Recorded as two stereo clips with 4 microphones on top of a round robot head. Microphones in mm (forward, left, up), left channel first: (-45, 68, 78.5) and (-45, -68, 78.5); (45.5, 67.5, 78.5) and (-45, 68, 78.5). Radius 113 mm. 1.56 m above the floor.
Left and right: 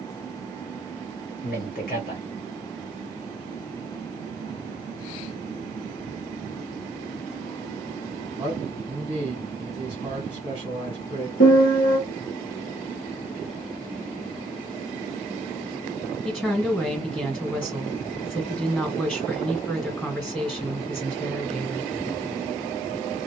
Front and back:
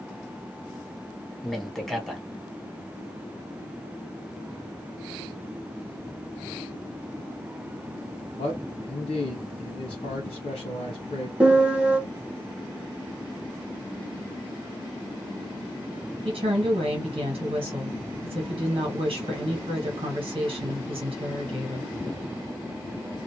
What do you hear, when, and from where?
1.4 s a man speaking: 85° left, 1.5 m
8.4 s a man speaking: 10° right, 0.8 m
11.4 s a piano: 100° left, 1.3 m
16.2 s a woman speaking: 170° left, 1.4 m